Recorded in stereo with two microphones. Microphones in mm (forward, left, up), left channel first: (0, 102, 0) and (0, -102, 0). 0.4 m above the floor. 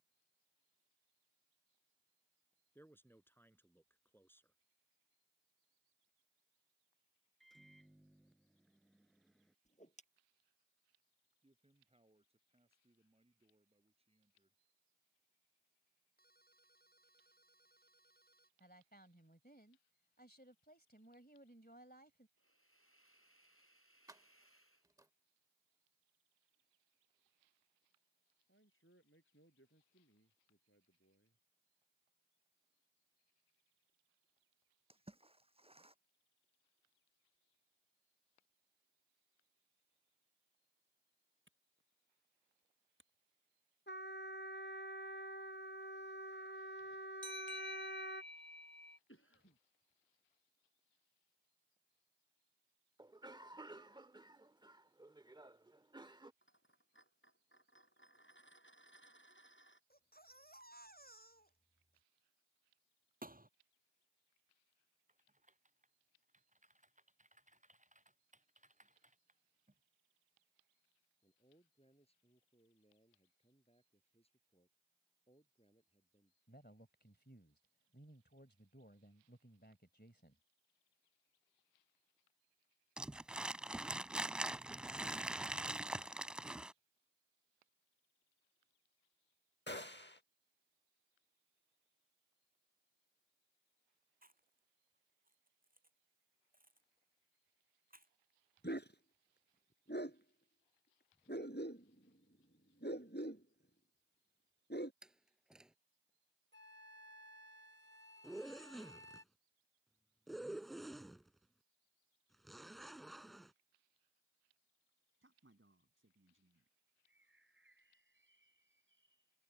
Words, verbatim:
There was no time to look closer. Give him power to pass through the mighty door by which he entered. Had I found him within, I should have placed him where he would enjoy life. And I'm sure it makes no difference to me, replied the boy. When old Granite's inquiry man had come back with his report, old Granite had been... Meta looked confused, leaning towards the door, then looking back at Jason. My dog, said the engineer.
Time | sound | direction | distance
2.8 | a man speaking | 10° left (ahead or behind) | ?
7.4 | a microwave | centre (ahead or behind) | ?
9.7 | a whoosh | 35° left (ahead or behind) | ?
11.4 | a man speaking | 30° right (ahead or behind) | ?
16.2 | a ringtone | 45° left (ahead or behind) | ?
18.6 | a woman speaking | 45° left (ahead or behind) | ?
22.4 | a hiss | 80° left | ?
24.1 | keys jangling | 15° right (ahead or behind) | ?
28.5 | a man speaking | 70° left (ahead or behind) | ?
34.9 | a splash | 25° right (ahead or behind) | ?
41.5 | a camera shutter | 65° right (ahead or behind) | ?
43.9 | a trumpet | 55° left (ahead or behind) | ?
47.2 | a bell | 65° left (ahead or behind) | ?
49.1 | a cough | 75° left (ahead or behind) | ?
53.0 | a cough | 20° right (ahead or behind) | ?
56.4 | a dropped coin | 60° left (ahead or behind) | ?
59.9 | a baby crying | 45° left (ahead or behind) | ?
63.2 | a thud | 40° right (ahead or behind) | ?
65.1 | typing on a keyboard | 35° right (ahead or behind) | ?
71.2 | a man speaking | 30° left (ahead or behind) | ?
76.5 | a man speaking | 50° left (ahead or behind) | ?
83.0 | crumpling | 5° right (ahead or behind) | ?
89.7 | a gunshot | 55° left (ahead or behind) | ?
94.2 | chewing | 40° right (ahead or behind) | ?
98.6 | a dog barking | 55° left (ahead or behind) | ?
105.0 | a door slam | 5° right (ahead or behind) | ?
106.5 | a flute | 55° right (ahead or behind) | ?
108.2 | a zipper | centre (ahead or behind) | ?
115.2 | a man speaking | 75° right (ahead or behind) | ?
117.0 | a bird | 60° right (ahead or behind) | ?